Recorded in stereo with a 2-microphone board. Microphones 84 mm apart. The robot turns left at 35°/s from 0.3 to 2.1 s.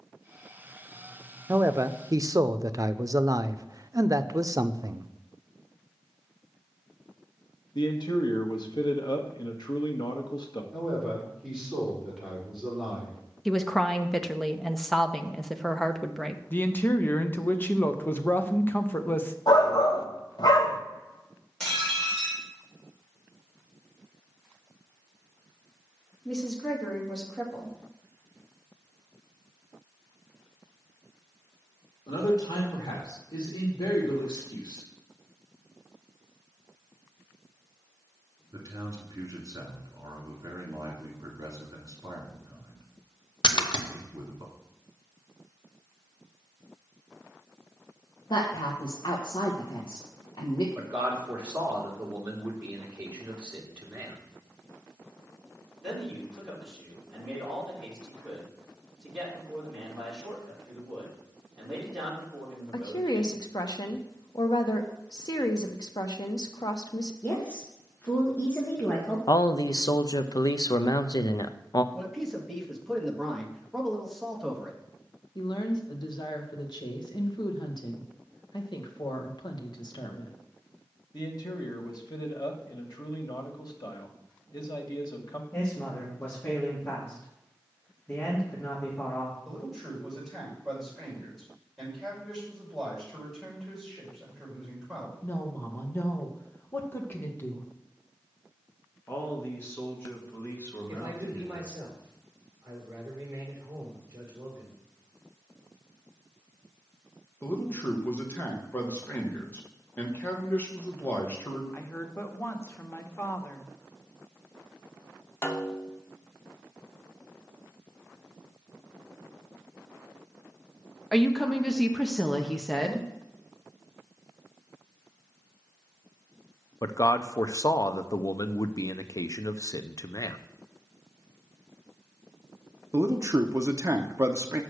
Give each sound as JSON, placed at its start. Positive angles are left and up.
{"t": 1.5, "sound": "a man speaking", "side_deg": -30, "distance_m": 0.5}
{"t": 7.8, "sound": "a man speaking", "side_deg": 65, "distance_m": 1.3}
{"t": 10.7, "sound": "a man speaking", "side_deg": -5, "distance_m": 5.0}
{"t": 13.4, "sound": "a woman speaking", "side_deg": 5, "distance_m": 0.8}
{"t": 16.5, "sound": "a man speaking", "side_deg": 25, "distance_m": 0.8}
{"t": 19.5, "sound": "a shout", "side_deg": 60, "distance_m": 1.0}
{"t": 21.6, "sound": "dishes clattering", "side_deg": 10, "distance_m": 3.5}
{"t": 26.2, "sound": "a woman speaking", "side_deg": 10, "distance_m": 2.5}
{"t": 32.1, "sound": "a man speaking", "side_deg": 75, "distance_m": 2.5}
{"t": 38.5, "sound": "a man speaking", "side_deg": -45, "distance_m": 3.5}
{"t": 43.4, "sound": "a splash", "side_deg": 80, "distance_m": 0.8}
{"t": 48.3, "sound": "a woman speaking", "side_deg": 70, "distance_m": 1.3}
{"t": 50.8, "sound": "a man speaking", "side_deg": -20, "distance_m": 4.0}
{"t": 55.8, "sound": "a man speaking", "side_deg": 0, "distance_m": 5.0}
{"t": 62.7, "sound": "a woman speaking", "side_deg": 60, "distance_m": 0.9}
{"t": 67.2, "sound": "a woman speaking", "side_deg": 25, "distance_m": 1.6}
{"t": 69.3, "sound": "a man speaking", "side_deg": 55, "distance_m": 0.6}
{"t": 71.9, "sound": "a man speaking", "side_deg": 0, "distance_m": 2.0}
{"t": 75.3, "sound": "a woman speaking", "side_deg": 65, "distance_m": 1.5}
{"t": 81.1, "sound": "a man speaking", "side_deg": 55, "distance_m": 1.5}
{"t": 85.5, "sound": "a man speaking", "side_deg": 25, "distance_m": 2.5}
{"t": 89.5, "sound": "a man speaking", "side_deg": 0, "distance_m": 5.5}
{"t": 95.2, "sound": "a woman speaking", "side_deg": 30, "distance_m": 1.6}
{"t": 99.1, "sound": "a man speaking", "side_deg": 30, "distance_m": 2.5}
{"t": 100.9, "sound": "a man speaking", "side_deg": -25, "distance_m": 4.5}
{"t": 107.4, "sound": "a man speaking", "side_deg": 25, "distance_m": 1.8}
{"t": 111.7, "sound": "a woman speaking", "side_deg": 35, "distance_m": 1.1}
{"t": 115.4, "sound": "a snare drum", "side_deg": 30, "distance_m": 0.9}
{"t": 121.1, "sound": "a woman speaking", "side_deg": 5, "distance_m": 0.7}
{"t": 126.8, "sound": "a man speaking", "side_deg": 45, "distance_m": 0.5}
{"t": 132.9, "sound": "a man speaking", "side_deg": -35, "distance_m": 0.6}